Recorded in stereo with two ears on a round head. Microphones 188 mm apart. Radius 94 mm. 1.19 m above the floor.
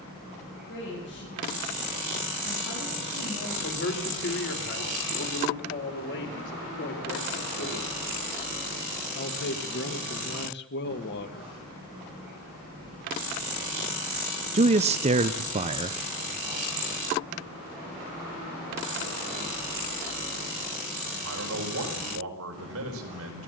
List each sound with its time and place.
0.7 s a woman speaking: 50° left (ahead or behind), 7.5 m
3.6 s a man speaking: 55° left (ahead or behind), 3 m
9.2 s a man speaking: 50° left (ahead or behind), 1.9 m
14.5 s a man speaking: 30° right (ahead or behind), 0.6 m
21.2 s a man speaking: 65° right (ahead or behind), 4.5 m